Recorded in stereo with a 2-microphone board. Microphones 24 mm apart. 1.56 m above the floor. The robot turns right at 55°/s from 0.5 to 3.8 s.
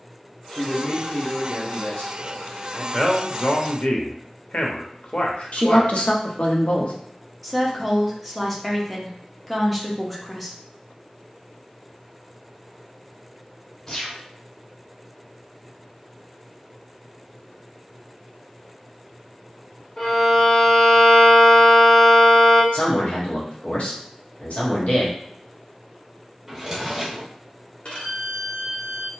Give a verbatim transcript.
She would meet Peter again the next day. L. Zong Di. Hammer. Clash. She clash. loved to suffer for them both. Serve cold, sliced very thin, garnished with watercress. Someone had to look, of course, and someone did.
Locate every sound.
0.5 s a man speaking: 15° left, 0.8 m; by 2.8 s 140° left, 0.8 m
2.9 s a man speaking: 20° left (ahead or behind), 0.7 m; by 6.1 s 65° left (ahead or behind), 0.7 m
5.5 s a woman speaking: 65° left (ahead or behind), 0.6 m
7.4 s a woman speaking: 5° right (ahead or behind), 0.7 m
13.9 s a gunshot: 30° left (ahead or behind), 1.6 m
20.0 s a violin: 15° left (ahead or behind), 1.3 m
22.7 s a man speaking: 60° left (ahead or behind), 1.1 m
26.5 s a drawer: 10° right (ahead or behind), 1.1 m
27.9 s a violin: 70° left (ahead or behind), 0.8 m